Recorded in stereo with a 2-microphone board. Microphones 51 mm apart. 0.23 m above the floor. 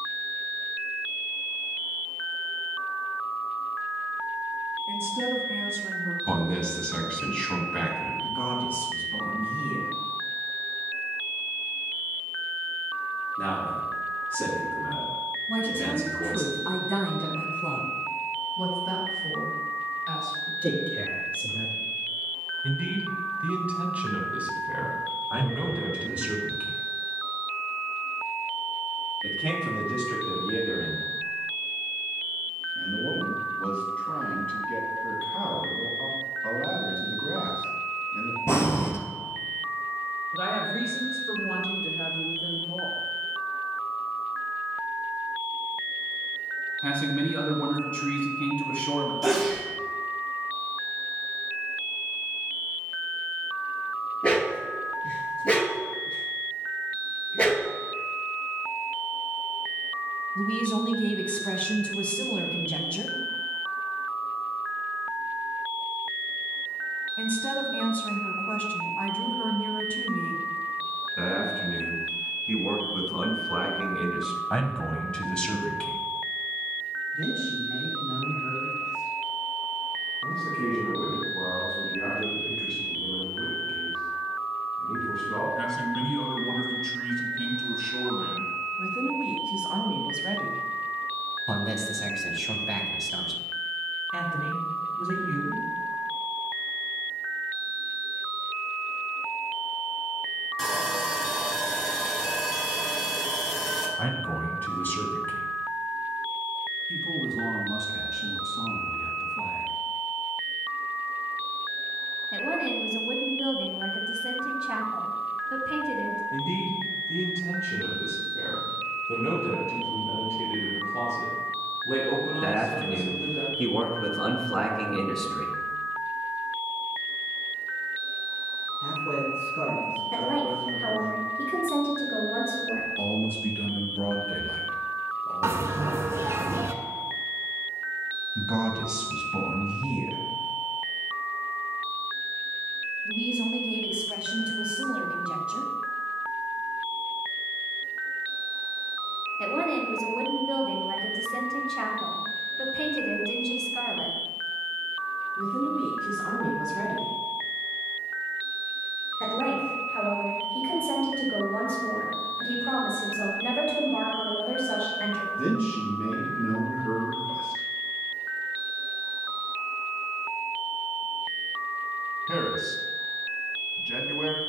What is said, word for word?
Instead of answering her... On this, the sacristan shrunk back. The goddess was born here. Now, said the madam. Why, to tell you the truth, I dined at my club. What's that for? Asked her. Take care, said madam. Indeed, the intention of this affair, I have no doubt to the servant king. It came from the district of Jägerin. And the woman was trying to get her cow to go up a ladder to the grass. And the... But I have reasons for wanting to have you within call. Passing many other wonderful trees, he came to a shore of a... Louise only gave expression to a similar conjecture. Instead of answering her question, I drew her nearer to me. That afternoon, he worked with unflagging industry. I'm going to the servant king. Then she made known her request. On this occasion, I waited for hours with the object of interest in the women with the case. And he foresaw. Passing many other wonderful trees, he came to a shoreland. Within a week, his army was ready. On this, the sacristan shrunk back in astonishment. Anthony, was it you? I'm going to the servant king. He pulled his long mustache and looked somberly at the flag. At one end was a wooden building like a dissenting chapel, but painted in... Indeed, the intention of this affair, though no doubt deeply meditated in the closet, lay open on that afternoon. He worked with unflagging industry. Halfway up the scarf. At length, however, he consented to go once more. All must be done in broad daylight. All the goddess was born here. Louise only gave expression to a similar conjecture. At one end was a wooden building like a dissenting chapel, but painted in dingy scarlet. Within a week, his army was ready. At length, however, he consented to go once more, but he promised himself never to embark on another such enterprise. Then she made known her request. Paris, January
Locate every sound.
4.9 s a woman speaking: 40° right (ahead or behind), 1.3 m
6.3 s a man speaking: 20° left (ahead or behind), 1.7 m
8.2 s a man speaking: 40° left (ahead or behind), 2.5 m
13.4 s a man speaking: 45° left (ahead or behind), 3.5 m
15.5 s a woman speaking: 45° left (ahead or behind), 1.8 m
18.6 s a woman speaking: 15° left (ahead or behind), 3.5 m
20.6 s a man speaking: 35° left (ahead or behind), 3.5 m
22.6 s a man speaking: 30° right (ahead or behind), 1.3 m
25.3 s a man speaking: 25° right (ahead or behind), 2.0 m
29.2 s a man speaking: 30° left (ahead or behind), 2.5 m
32.8 s a man speaking: 30° left (ahead or behind), 2 m
38.5 s breathing: 65° left (ahead or behind), 0.8 m
40.3 s a woman speaking: 65° left (ahead or behind), 2.5 m
46.8 s a man speaking: 30° left (ahead or behind), 2.0 m
49.2 s a sneeze: centre (ahead or behind), 1.6 m
54.2 s a dog barking: 25° left (ahead or behind), 1.5 m
60.4 s a woman speaking: 25° left (ahead or behind), 1.2 m
67.2 s a woman speaking: 30° left (ahead or behind), 1.1 m
71.2 s a man speaking: 5° left (ahead or behind), 2.5 m
74.5 s a man speaking: 20° left (ahead or behind), 1.1 m
77.1 s a man speaking: 25° left (ahead or behind), 3 m
80.2 s a man speaking: 30° left (ahead or behind), 2.5 m
85.5 s a man speaking: 10° left (ahead or behind), 2.5 m
88.8 s a woman speaking: 25° right (ahead or behind), 1.1 m
91.5 s a man speaking: 5° right (ahead or behind), 1.1 m
94.1 s a woman speaking: 15° right (ahead or behind), 2 m
100.6 s sawing: 5° left (ahead or behind), 1.8 m
104.0 s a man speaking: 40° left (ahead or behind), 1.4 m
106.9 s a man speaking: 5° right (ahead or behind), 2.5 m
112.3 s a woman speaking: 15° right (ahead or behind), 1.1 m
116.3 s a man speaking: 70° left (ahead or behind), 3 m
122.4 s a man speaking: 10° left (ahead or behind), 1.9 m
128.8 s a man speaking: 60° left (ahead or behind), 2.5 m
130.1 s a woman speaking: 60° left (ahead or behind), 3.5 m
133.0 s a man speaking: 45° left (ahead or behind), 2.5 m
135.4 s a bell: 70° right (ahead or behind), 0.6 m
138.3 s a man speaking: 15° right (ahead or behind), 1.8 m
143.1 s a woman speaking: 25° right (ahead or behind), 1.3 m
149.4 s a woman speaking: 10° left (ahead or behind), 2.5 m
155.4 s a woman speaking: 10° left (ahead or behind), 1.8 m
159.2 s a woman speaking: 35° left (ahead or behind), 4 m
165.3 s a man speaking: 55° left (ahead or behind), 3.5 m
172.3 s a man speaking: 5° left (ahead or behind), 1.2 m